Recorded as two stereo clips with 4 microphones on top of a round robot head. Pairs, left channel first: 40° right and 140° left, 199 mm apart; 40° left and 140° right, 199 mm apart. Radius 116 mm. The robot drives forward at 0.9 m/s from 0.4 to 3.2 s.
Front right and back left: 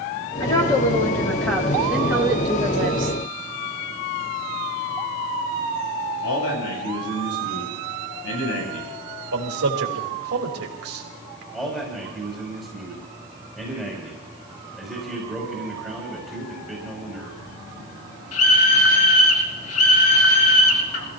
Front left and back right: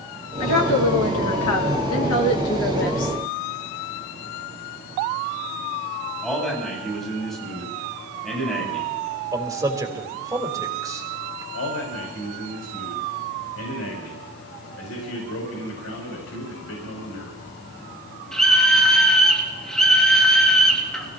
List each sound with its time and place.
0.4 s a woman speaking: 30° left, 3 m; by 3.1 s 95° left, 1.5 m
6.2 s a man speaking: 50° right, 9 m
9.3 s a man speaking: 145° left, 4 m
11.5 s a man speaking: 45° left, 6 m
18.3 s a scream: 45° right, 2.5 m